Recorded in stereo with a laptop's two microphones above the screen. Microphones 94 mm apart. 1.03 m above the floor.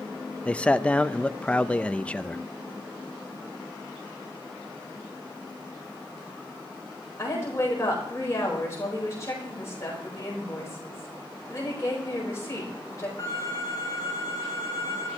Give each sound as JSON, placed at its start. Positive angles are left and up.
{"t": 0.5, "sound": "a man speaking", "side_deg": 15, "distance_m": 0.6}
{"t": 7.2, "sound": "a woman speaking", "side_deg": 30, "distance_m": 4.5}
{"t": 13.2, "sound": "a phone ringing", "side_deg": 45, "distance_m": 8.5}